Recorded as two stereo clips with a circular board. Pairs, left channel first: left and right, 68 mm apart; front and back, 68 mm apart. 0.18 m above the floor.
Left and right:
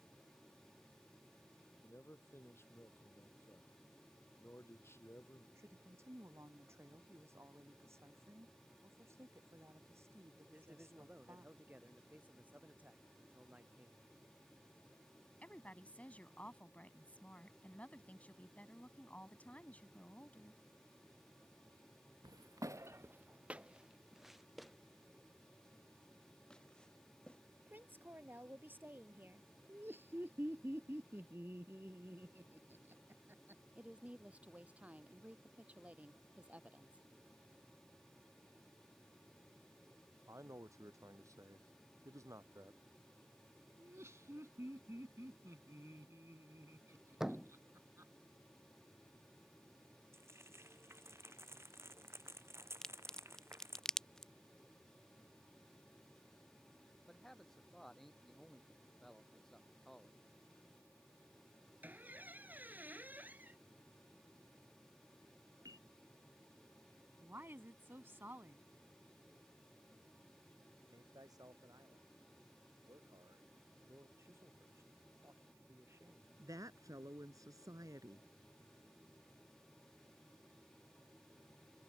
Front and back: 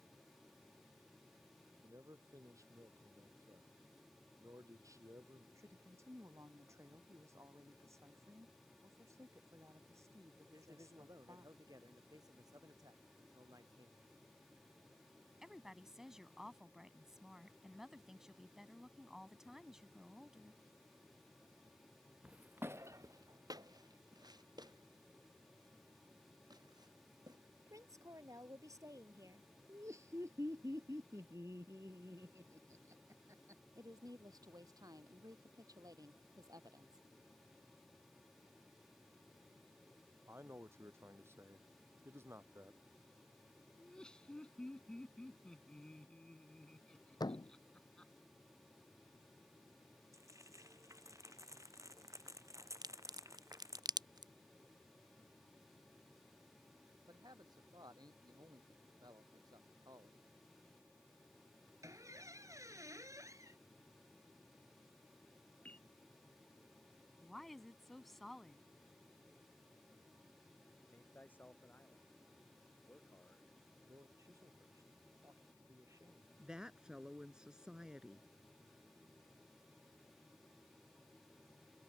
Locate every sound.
1.8 s a man speaking: 140° left
5.5 s a woman speaking: 140° right
10.5 s a man speaking: 155° right
15.4 s a woman speaking: 105° left
22.2 s footsteps: 105° right; by 27.4 s 165° left
27.7 s a woman speaking: 150° right
29.7 s laughter: 145° right
33.8 s a woman speaking: 160° right
40.3 s a man speaking: 130° right
43.8 s laughter: 75° right
47.2 s a thud: 5° right
50.1 s frying: 140° right
52.8 s a crack: 170° left
57.1 s a man speaking: 175° left
61.8 s a squeak: 150° right
65.7 s a bell: 70° right
67.2 s a woman speaking: 85° right
70.9 s a man speaking: 65° right
73.8 s a man speaking: 140° right
76.4 s a woman speaking: 105° right